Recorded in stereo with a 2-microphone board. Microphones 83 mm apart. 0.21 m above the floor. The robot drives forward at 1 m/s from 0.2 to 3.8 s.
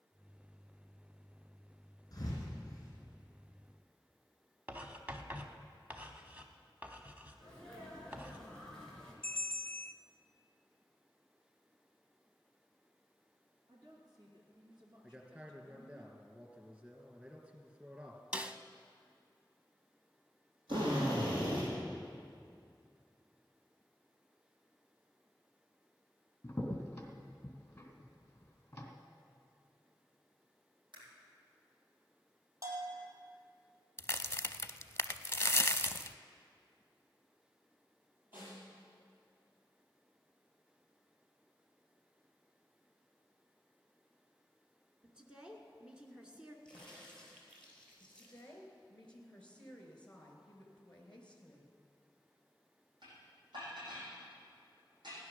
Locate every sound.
2.1 s a thud: 45° left (ahead or behind), 4.5 m; by 2.9 s 40° left (ahead or behind), 5 m
4.7 s writing: 20° right (ahead or behind), 1.1 m
7.4 s a sneeze: 10° left (ahead or behind), 3.5 m
9.2 s a bell: 15° left (ahead or behind), 0.8 m
13.7 s a woman speaking: 65° right (ahead or behind), 2.5 m
15.0 s a man speaking: 20° right (ahead or behind), 2.5 m
18.3 s a snare drum: 15° right (ahead or behind), 0.6 m
20.7 s a drill: 70° right (ahead or behind), 6 m
26.4 s a crack: 25° left (ahead or behind), 1.8 m
30.9 s a camera shutter: 75° right (ahead or behind), 5 m
32.6 s a bell: 40° right (ahead or behind), 3.5 m
34.0 s a crack: 30° left (ahead or behind), 0.5 m
38.3 s a snare drum: 25° right (ahead or behind), 6.5 m
45.0 s a woman speaking: 10° right (ahead or behind), 2 m
46.6 s a crack: 10° left (ahead or behind), 4 m
48.0 s a woman speaking: 10° left (ahead or behind), 2.5 m
53.0 s dishes clattering: 65° right (ahead or behind), 6 m